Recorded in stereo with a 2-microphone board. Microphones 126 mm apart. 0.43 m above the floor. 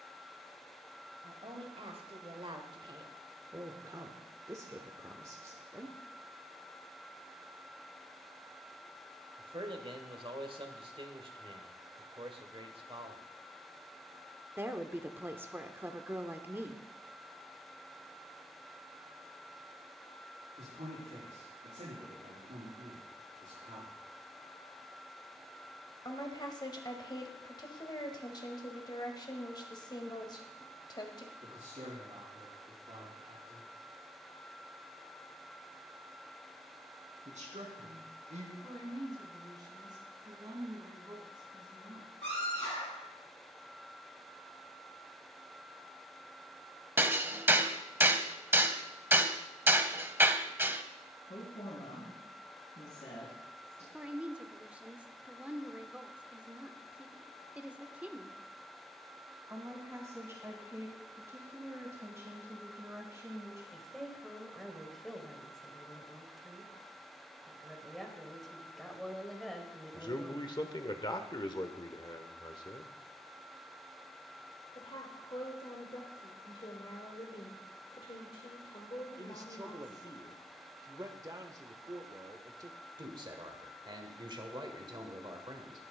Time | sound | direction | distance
1.2 | a woman speaking | 55° right (ahead or behind) | 2.5 m
3.5 | a woman speaking | 25° right (ahead or behind) | 1.0 m
9.4 | a man speaking | 45° right (ahead or behind) | 1.4 m
14.6 | a woman speaking | 20° right (ahead or behind) | 0.8 m
20.6 | a man speaking | 75° right (ahead or behind) | 6 m
26.1 | a woman speaking | 35° left (ahead or behind) | 1.9 m
31.4 | a man speaking | 70° right (ahead or behind) | 4.5 m
37.2 | a man speaking | 75° right (ahead or behind) | 4 m
38.6 | a woman speaking | 35° right (ahead or behind) | 4 m
42.2 | a scream | 60° left (ahead or behind) | 7 m
47.0 | hammering | 20° right (ahead or behind) | 0.7 m
51.3 | a woman speaking | 65° left (ahead or behind) | 5.5 m
53.9 | a woman speaking | 10° right (ahead or behind) | 0.9 m
59.5 | a woman speaking | 20° right (ahead or behind) | 2.5 m
63.7 | a woman speaking | centre (ahead or behind) | 2 m
69.9 | a man speaking | 35° left (ahead or behind) | 1.1 m
74.8 | a woman speaking | 45° left (ahead or behind) | 1.7 m
79.2 | a man speaking | 30° right (ahead or behind) | 1.0 m
83.0 | a man speaking | 40° right (ahead or behind) | 1.6 m